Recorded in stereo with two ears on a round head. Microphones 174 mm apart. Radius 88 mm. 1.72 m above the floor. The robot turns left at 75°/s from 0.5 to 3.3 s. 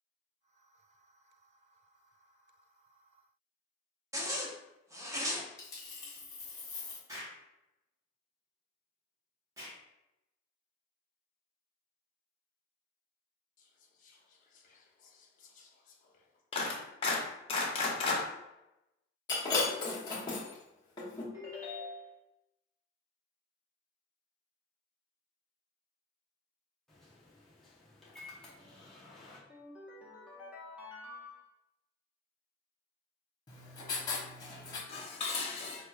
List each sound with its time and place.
4.1 s a zipper: 15° right (ahead or behind), 0.6 m
5.6 s a dropped coin: 20° left (ahead or behind), 1.0 m
7.1 s an explosion: 15° right (ahead or behind), 1.0 m
13.6 s whispering: 45° left (ahead or behind), 0.6 m
16.5 s a clap: 30° left (ahead or behind), 0.9 m
19.3 s breaking glass: 20° left (ahead or behind), 1.0 m
21.3 s a ringtone: 15° right (ahead or behind), 0.9 m
26.9 s a microwave: centre (ahead or behind), 0.8 m
29.5 s a ringtone: 5° right (ahead or behind), 0.8 m
33.5 s writing: 20° left (ahead or behind), 0.8 m
34.9 s dishes clattering: 30° left (ahead or behind), 1.0 m